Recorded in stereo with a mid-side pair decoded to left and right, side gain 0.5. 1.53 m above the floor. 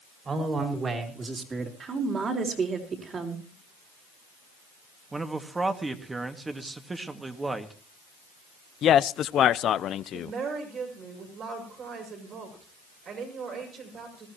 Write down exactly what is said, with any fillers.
All along the way was a spirit of how modest we have become. When of a frothy appearance, it is sufficiently light. Yes, the squire saw it running too. Mary give me with loud cries invoked, and in your ancient baptism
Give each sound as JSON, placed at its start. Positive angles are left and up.
{"t": 0.2, "sound": "a man speaking", "azimuth_deg": -35, "distance_m": 4.5}
{"t": 1.8, "sound": "a woman speaking", "azimuth_deg": -45, "distance_m": 5.0}
{"t": 5.1, "sound": "a man speaking", "azimuth_deg": -20, "distance_m": 2.0}
{"t": 8.8, "sound": "a man speaking", "azimuth_deg": 55, "distance_m": 0.6}
{"t": 10.1, "sound": "a woman speaking", "azimuth_deg": -55, "distance_m": 7.0}